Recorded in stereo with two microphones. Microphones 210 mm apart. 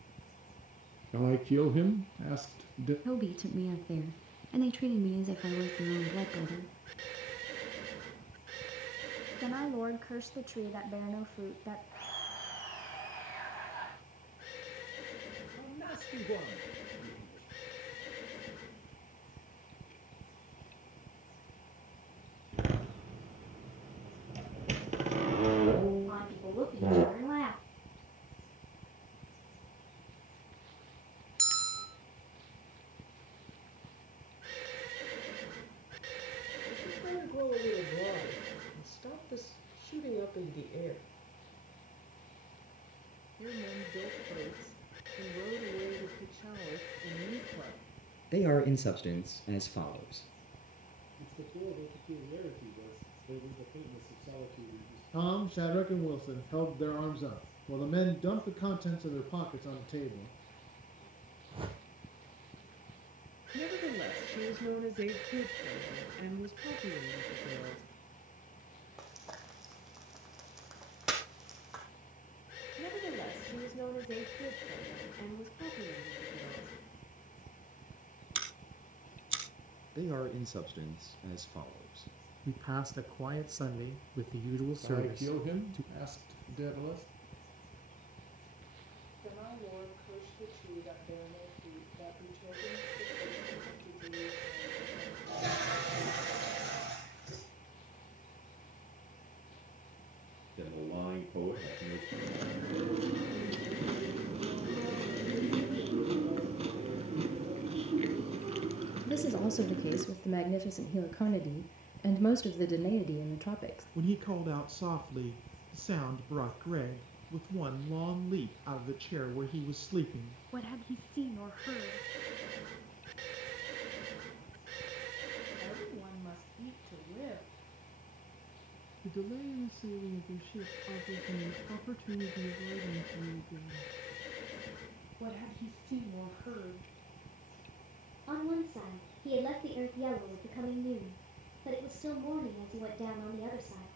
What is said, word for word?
Shall I kill him? Asked D- Toby took me up there, and they treated me as if I was their own blood brother. Then our Lord cursed the tree that bare no fruit, that... A nasty one, the English. Blind people look at each other and laugh. If you're trying to grow a little blind, and stop this shooting up into the air. Here men built boats and rowed away to Kechalyth and Nukla. They are in substance as follows. Its deplorable peculiarity was there was the faintness of solitude. Tom, Shadrach, and Wilson held their arms up, while the men dumped the contents of their pockets on the table. Nevertheless, she was known as a good fellow and was popular with the girls. Nevertheless, she was known as a good fellow and was popular with the girls. They are in substance as follows. We passed a quiet Sunday with the usual service. Shall I kill him? Asked Daedalus. Then our Lord cursed the tree that bare no fruit, that betokened the coasting up to Jerusalem and up to Then the lying poet has no This is also the case with the magnificent Heliconidae and most of the Danaidae in the tropics. When he called out softly, the sound brought Greg with one long leap out of the chair where he was sleeping. What had he seen or heard? Everyone must eat to live. The delay in the sailing of their ship offers me an opportunity of writing to you again. What had he seen or heard? On one side, he had left the earth yellow with the coming noon, but it was still morning as he went down on the other side.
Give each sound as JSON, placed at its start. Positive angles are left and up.
{"t": 1.1, "sound": "a man speaking", "side_deg": -35, "distance_m": 1.3}
{"t": 3.0, "sound": "a woman speaking", "side_deg": -5, "distance_m": 1.5}
{"t": 9.4, "sound": "a woman speaking", "side_deg": -15, "distance_m": 1.6}
{"t": 11.9, "sound": "laughter", "side_deg": 15, "distance_m": 3.5}
{"t": 15.6, "sound": "a man speaking", "side_deg": 45, "distance_m": 3.0}
{"t": 22.5, "sound": "a door slam", "side_deg": -35, "distance_m": 2.0}
{"t": 26.1, "sound": "a woman speaking", "side_deg": -15, "distance_m": 7.0}
{"t": 31.4, "sound": "a bell", "side_deg": 5, "distance_m": 1.6}
{"t": 36.6, "sound": "a woman speaking", "side_deg": 50, "distance_m": 3.5}
{"t": 43.4, "sound": "a woman speaking", "side_deg": -20, "distance_m": 2.0}
{"t": 48.3, "sound": "a man speaking", "side_deg": 55, "distance_m": 1.8}
{"t": 51.2, "sound": "a man speaking", "side_deg": -60, "distance_m": 3.5}
{"t": 55.1, "sound": "a man speaking", "side_deg": 25, "distance_m": 1.5}
{"t": 61.5, "sound": "a whoosh", "side_deg": -25, "distance_m": 2.5}
{"t": 63.5, "sound": "a woman speaking", "side_deg": -50, "distance_m": 2.0}
{"t": 69.0, "sound": "frying", "side_deg": 0, "distance_m": 4.0}
{"t": 72.8, "sound": "a woman speaking", "side_deg": 10, "distance_m": 3.5}
{"t": 78.3, "sound": "scissors", "side_deg": -70, "distance_m": 2.5}
{"t": 80.0, "sound": "a man speaking", "side_deg": -20, "distance_m": 1.4}
{"t": 82.5, "sound": "a man speaking", "side_deg": -20, "distance_m": 1.1}
{"t": 84.8, "sound": "a man speaking", "side_deg": -50, "distance_m": 4.0}
{"t": 89.2, "sound": "a woman speaking", "side_deg": -20, "distance_m": 8.0}
{"t": 95.3, "sound": "a toilet flushing", "side_deg": -55, "distance_m": 5.5}
{"t": 100.6, "sound": "a man speaking", "side_deg": -55, "distance_m": 3.0}
{"t": 102.1, "sound": "chewing", "side_deg": -30, "distance_m": 1.2}
{"t": 109.1, "sound": "a woman speaking", "side_deg": 15, "distance_m": 2.5}
{"t": 114.0, "sound": "a man speaking", "side_deg": -25, "distance_m": 1.3}
{"t": 120.5, "sound": "a woman speaking", "side_deg": 10, "distance_m": 1.2}
{"t": 125.6, "sound": "a woman speaking", "side_deg": -10, "distance_m": 5.0}
{"t": 129.0, "sound": "a woman speaking", "side_deg": 10, "distance_m": 1.3}
{"t": 135.2, "sound": "a woman speaking", "side_deg": -50, "distance_m": 4.0}
{"t": 138.3, "sound": "a woman speaking", "side_deg": -20, "distance_m": 4.5}